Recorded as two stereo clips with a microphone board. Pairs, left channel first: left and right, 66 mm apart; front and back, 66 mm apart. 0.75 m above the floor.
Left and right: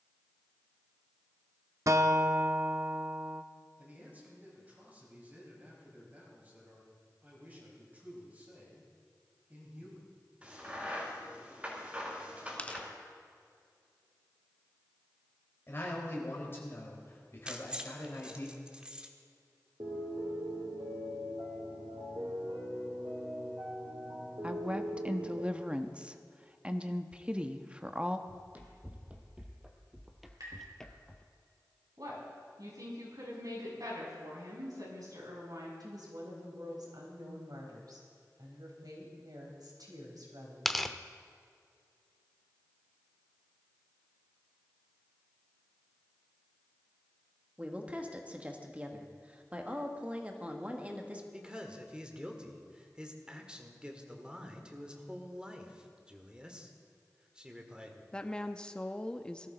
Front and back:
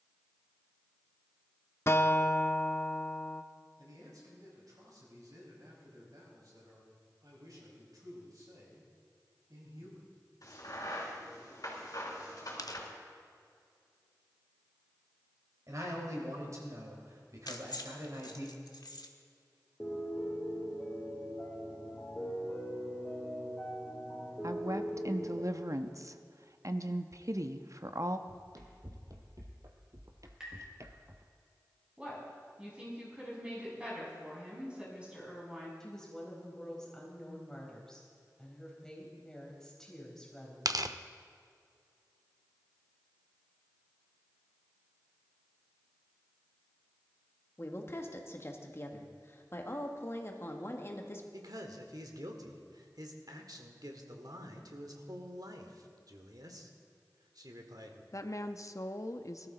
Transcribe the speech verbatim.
And the ants commit atrocities in and after their battles that are, I wish I could truly say, inhuman. And I only wanted to know because I got an idea. I wept in deliverance and in pity for all. What? You think you could have made it better for him? Said Mister Irwine. She was one of the world's unknown martyrs, and her fate merits tears rather than. We will test it, suggested the other, by all pulling upon one end of this. Because if he's guilty, his action gives the lie to his whole life, Julius, she replied. That man's soul is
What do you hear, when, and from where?
1.9 s a guitar: 50° right, 0.7 m
3.8 s a man speaking: 155° right, 5 m
10.4 s a crack: 20° right, 3 m
12.6 s tearing paper: 20° left, 0.7 m
15.7 s a man speaking: 140° left, 3.5 m
17.5 s keys jangling: 15° right, 1.1 m
19.8 s a piano: 85° right, 3.5 m
24.4 s a woman speaking: 160° right, 0.7 m
28.3 s running footsteps: 155° right, 1.9 m; by 31.3 s 150° left, 1.0 m
30.4 s tapping: 100° right, 3.5 m
32.0 s a woman speaking: 105° right, 5.5 m
35.8 s a woman speaking: 85° right, 3.5 m
40.6 s tearing paper: 175° left, 0.5 m
47.6 s a woman speaking: 30° right, 1.4 m
51.3 s a man speaking: 165° right, 1.7 m
58.1 s a woman speaking: 15° left, 0.7 m